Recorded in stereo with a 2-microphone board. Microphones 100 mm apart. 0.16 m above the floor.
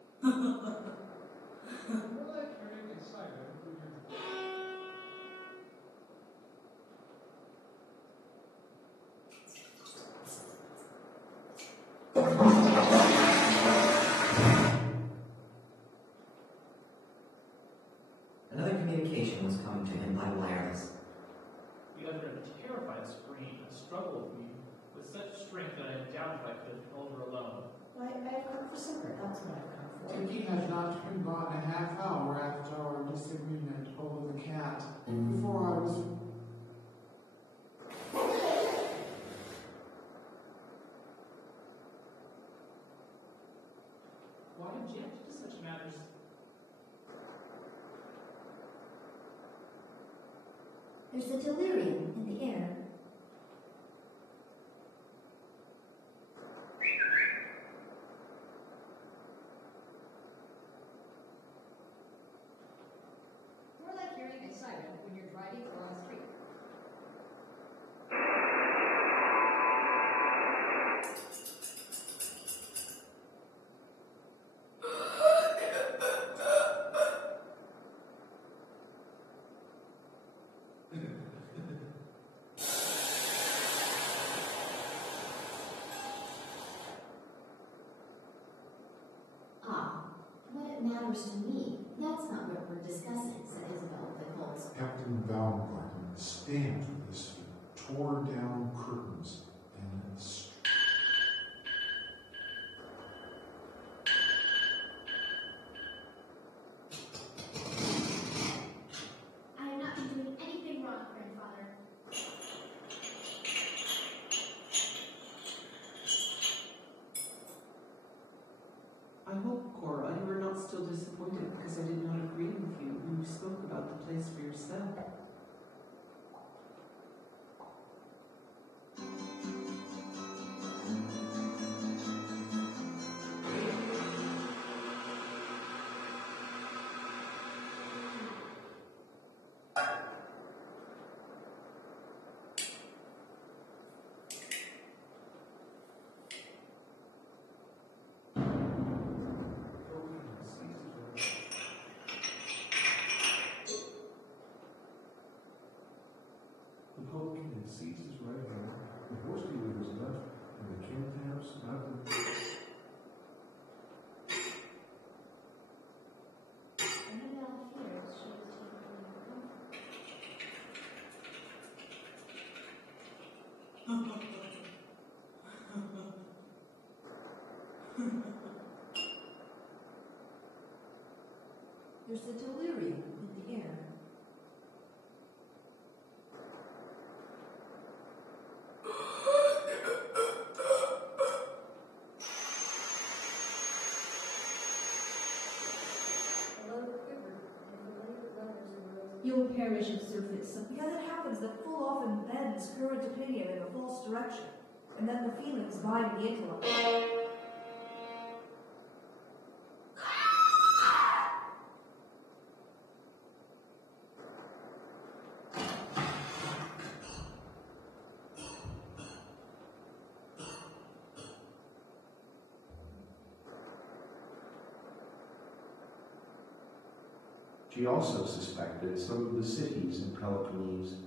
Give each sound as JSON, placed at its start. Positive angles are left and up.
{"t": 0.2, "sound": "laughter", "side_deg": -20, "distance_m": 1.1}
{"t": 2.1, "sound": "a woman speaking", "side_deg": 25, "distance_m": 1.2}
{"t": 4.1, "sound": "a violin", "side_deg": -55, "distance_m": 1.1}
{"t": 9.3, "sound": "dripping", "side_deg": -10, "distance_m": 1.7}
{"t": 12.2, "sound": "a toilet flushing", "side_deg": -20, "distance_m": 1.3}
{"t": 18.5, "sound": "a man speaking", "side_deg": -30, "distance_m": 1.8}
{"t": 21.9, "sound": "a man speaking", "side_deg": -20, "distance_m": 1.5}
{"t": 27.9, "sound": "a woman speaking", "side_deg": -10, "distance_m": 1.6}
{"t": 30.1, "sound": "a woman speaking", "side_deg": 35, "distance_m": 1.5}
{"t": 35.1, "sound": "a piano", "side_deg": -40, "distance_m": 1.6}
{"t": 37.9, "sound": "a zipper", "side_deg": -20, "distance_m": 1.1}
{"t": 44.5, "sound": "a woman speaking", "side_deg": 30, "distance_m": 1.5}
{"t": 51.1, "sound": "a woman speaking", "side_deg": 20, "distance_m": 1.1}
{"t": 56.8, "sound": "a bird", "side_deg": -80, "distance_m": 1.3}
{"t": 63.8, "sound": "a woman speaking", "side_deg": -5, "distance_m": 1.0}
{"t": 68.1, "sound": "a buzzer", "side_deg": 45, "distance_m": 0.8}
{"t": 71.0, "sound": "scissors", "side_deg": -20, "distance_m": 1.3}
{"t": 74.8, "sound": "breathing", "side_deg": -10, "distance_m": 1.4}
{"t": 80.9, "sound": "laughter", "side_deg": 10, "distance_m": 1.2}
{"t": 82.6, "sound": "boiling", "side_deg": 60, "distance_m": 0.8}
{"t": 85.9, "sound": "a bell", "side_deg": -10, "distance_m": 1.8}
{"t": 89.6, "sound": "a woman speaking", "side_deg": -30, "distance_m": 1.4}
{"t": 94.7, "sound": "a man speaking", "side_deg": 30, "distance_m": 1.3}
{"t": 100.6, "sound": "an alarm", "side_deg": 15, "distance_m": 1.3}
{"t": 106.9, "sound": "tape being pulled", "side_deg": -10, "distance_m": 1.4}
{"t": 109.6, "sound": "a woman speaking", "side_deg": 40, "distance_m": 1.4}
{"t": 112.1, "sound": "dishes clattering", "side_deg": 20, "distance_m": 1.2}
{"t": 117.1, "sound": "keys jangling", "side_deg": 25, "distance_m": 1.1}
{"t": 119.2, "sound": "a woman speaking", "side_deg": 10, "distance_m": 1.2}
{"t": 125.0, "sound": "a pop", "side_deg": -5, "distance_m": 1.0}
{"t": 129.0, "sound": "a guitar", "side_deg": 40, "distance_m": 1.3}
{"t": 133.4, "sound": "a blender", "side_deg": -35, "distance_m": 2.0}
{"t": 139.8, "sound": "a bell", "side_deg": -40, "distance_m": 1.6}
{"t": 142.6, "sound": "a crack", "side_deg": 5, "distance_m": 1.1}
{"t": 148.4, "sound": "an explosion", "side_deg": 60, "distance_m": 0.9}
{"t": 149.7, "sound": "a man speaking", "side_deg": -35, "distance_m": 1.9}
{"t": 151.2, "sound": "dishes clattering", "side_deg": 10, "distance_m": 1.0}
{"t": 153.7, "sound": "a cowbell", "side_deg": -25, "distance_m": 1.5}
{"t": 157.0, "sound": "a man speaking", "side_deg": -15, "distance_m": 1.1}
{"t": 162.1, "sound": "cutlery clinking", "side_deg": -55, "distance_m": 1.4}
{"t": 167.1, "sound": "a woman speaking", "side_deg": 20, "distance_m": 1.1}
{"t": 169.7, "sound": "typing on a keyboard", "side_deg": 0, "distance_m": 1.9}
{"t": 173.9, "sound": "laughter", "side_deg": 20, "distance_m": 1.3}
{"t": 178.9, "sound": "a clink", "side_deg": -25, "distance_m": 1.3}
{"t": 182.1, "sound": "a woman speaking", "side_deg": -25, "distance_m": 1.1}
{"t": 188.8, "sound": "breathing", "side_deg": -25, "distance_m": 0.7}
{"t": 192.2, "sound": "sawing", "side_deg": -40, "distance_m": 0.9}
{"t": 196.6, "sound": "a woman speaking", "side_deg": 10, "distance_m": 1.1}
{"t": 199.2, "sound": "a woman speaking", "side_deg": -10, "distance_m": 1.9}
{"t": 200.7, "sound": "a woman speaking", "side_deg": -35, "distance_m": 1.3}
{"t": 206.6, "sound": "a violin", "side_deg": 35, "distance_m": 1.0}
{"t": 210.0, "sound": "a scream", "side_deg": -40, "distance_m": 1.5}
{"t": 215.5, "sound": "a drawer", "side_deg": -50, "distance_m": 0.7}
{"t": 217.0, "sound": "a cough", "side_deg": 15, "distance_m": 1.5}
{"t": 222.7, "sound": "a splash", "side_deg": -20, "distance_m": 1.3}
{"t": 227.7, "sound": "a man speaking", "side_deg": -5, "distance_m": 1.1}